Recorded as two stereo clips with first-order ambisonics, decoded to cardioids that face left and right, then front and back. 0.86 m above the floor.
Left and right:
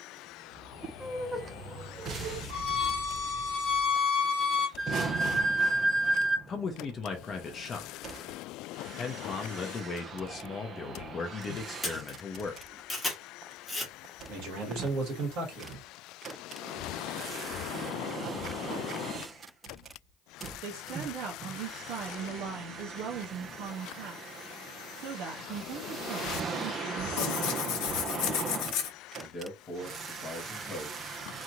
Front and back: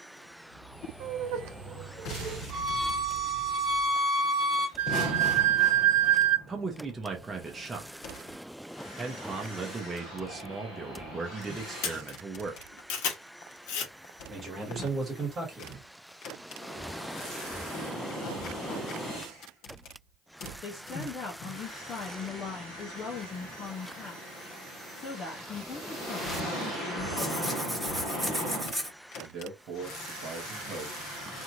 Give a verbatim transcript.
Come with me to my private shop. And Tom led the way to a small building where he did experimental work. Major Anderson was a Kentuckian. They stand out on each side in the line as well as in the common path, so that the only and therefore the bars and posts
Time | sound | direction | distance
1.0 | laughter | straight behind | 1.0 m
2.5 | a violin | 105° left | 1.2 m
4.8 | a flute | 170° right | 1.0 m
6.5 | a man speaking | 115° left | 0.5 m
11.8 | a camera shutter | 5° left | 1.1 m
14.3 | a man speaking | 115° right | 1.4 m
20.6 | a woman speaking | 60° right | 0.7 m
27.2 | tearing paper | 90° left | 0.9 m
29.2 | a man speaking | 150° left | 1.1 m